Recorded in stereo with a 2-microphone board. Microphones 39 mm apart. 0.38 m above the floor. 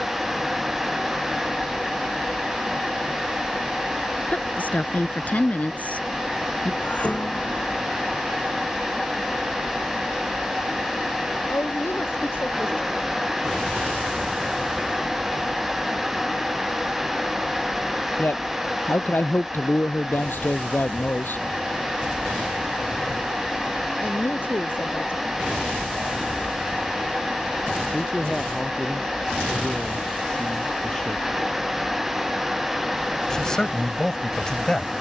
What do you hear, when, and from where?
4.3 s a woman speaking: 45° left (ahead or behind); by 6.7 s 40° left (ahead or behind)
6.8 s dishes clattering: 35° left (ahead or behind)
11.5 s a woman speaking: 70° left (ahead or behind)
18.2 s a man speaking: 60° left (ahead or behind)
24.0 s a woman speaking: 65° left (ahead or behind)
27.9 s a man speaking: 20° left (ahead or behind)
33.3 s a man speaking: 15° left (ahead or behind)